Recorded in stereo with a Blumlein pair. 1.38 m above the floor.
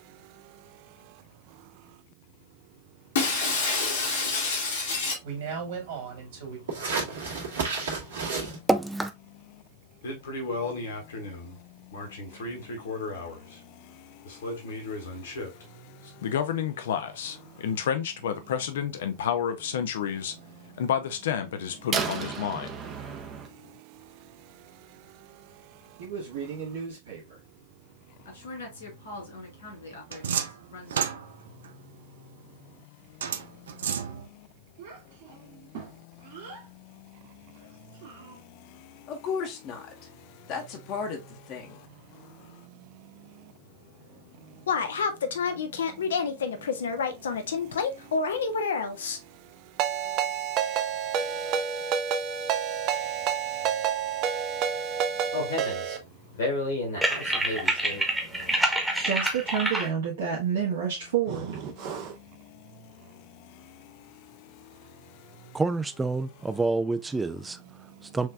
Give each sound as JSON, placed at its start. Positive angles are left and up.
{"t": 3.1, "sound": "breaking glass", "azimuth_deg": 60, "distance_m": 1.9}
{"t": 5.2, "sound": "a man speaking", "azimuth_deg": -55, "distance_m": 2.5}
{"t": 6.7, "sound": "scissors", "azimuth_deg": -65, "distance_m": 2.0}
{"t": 8.7, "sound": "dripping", "azimuth_deg": -5, "distance_m": 0.6}
{"t": 10.0, "sound": "a man speaking", "azimuth_deg": 65, "distance_m": 2.0}
{"t": 16.2, "sound": "a man speaking", "azimuth_deg": 60, "distance_m": 0.8}
{"t": 21.9, "sound": "a door slam", "azimuth_deg": -25, "distance_m": 0.9}
{"t": 26.0, "sound": "a man speaking", "azimuth_deg": -60, "distance_m": 1.5}
{"t": 28.2, "sound": "a woman speaking", "azimuth_deg": 65, "distance_m": 3.0}
{"t": 30.1, "sound": "a cupboard door", "azimuth_deg": -65, "distance_m": 0.5}
{"t": 34.8, "sound": "a child speaking", "azimuth_deg": -50, "distance_m": 2.5}
{"t": 39.1, "sound": "a woman speaking", "azimuth_deg": 40, "distance_m": 1.3}
{"t": 44.7, "sound": "a woman speaking", "azimuth_deg": 65, "distance_m": 0.9}
{"t": 49.8, "sound": "a ringtone", "azimuth_deg": -40, "distance_m": 0.7}
{"t": 55.3, "sound": "a man speaking", "azimuth_deg": 70, "distance_m": 2.5}
{"t": 57.0, "sound": "typing on a keyboard", "azimuth_deg": -5, "distance_m": 1.3}
{"t": 59.0, "sound": "a woman speaking", "azimuth_deg": -60, "distance_m": 1.5}
{"t": 61.2, "sound": "breathing", "azimuth_deg": -40, "distance_m": 1.0}
{"t": 65.5, "sound": "a man speaking", "azimuth_deg": -10, "distance_m": 0.5}